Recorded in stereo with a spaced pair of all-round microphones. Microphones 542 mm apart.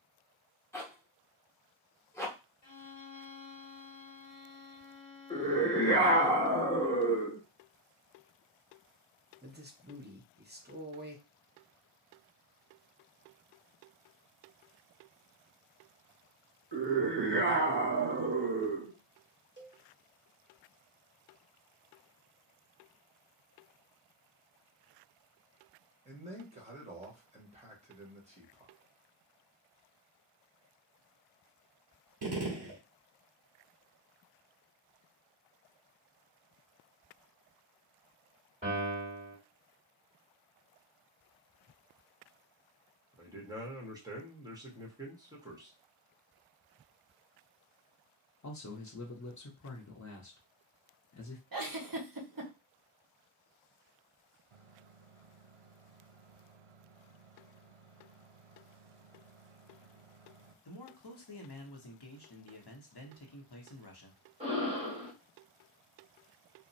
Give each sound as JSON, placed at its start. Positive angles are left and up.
{"t": 0.7, "sound": "a zipper", "side_deg": 5, "distance_m": 0.7}
{"t": 2.6, "sound": "a violin", "side_deg": 50, "distance_m": 0.8}
{"t": 5.3, "sound": "a scream", "side_deg": 5, "distance_m": 1.1}
{"t": 9.4, "sound": "a man speaking", "side_deg": -20, "distance_m": 0.6}
{"t": 16.7, "sound": "a scream", "side_deg": -50, "distance_m": 1.3}
{"t": 19.6, "sound": "a cowbell", "side_deg": -20, "distance_m": 0.6}
{"t": 26.1, "sound": "a man speaking", "side_deg": -10, "distance_m": 0.9}
{"t": 32.2, "sound": "a gunshot", "side_deg": -45, "distance_m": 0.9}
{"t": 38.6, "sound": "a piano", "side_deg": -10, "distance_m": 2.0}
{"t": 43.1, "sound": "a man speaking", "side_deg": -5, "distance_m": 0.9}
{"t": 48.4, "sound": "a man speaking", "side_deg": 35, "distance_m": 0.5}
{"t": 51.5, "sound": "a giggle", "side_deg": -40, "distance_m": 0.6}
{"t": 54.5, "sound": "a microwave", "side_deg": -65, "distance_m": 0.6}
{"t": 60.6, "sound": "a man speaking", "side_deg": 45, "distance_m": 0.7}
{"t": 64.4, "sound": "breathing", "side_deg": -10, "distance_m": 1.0}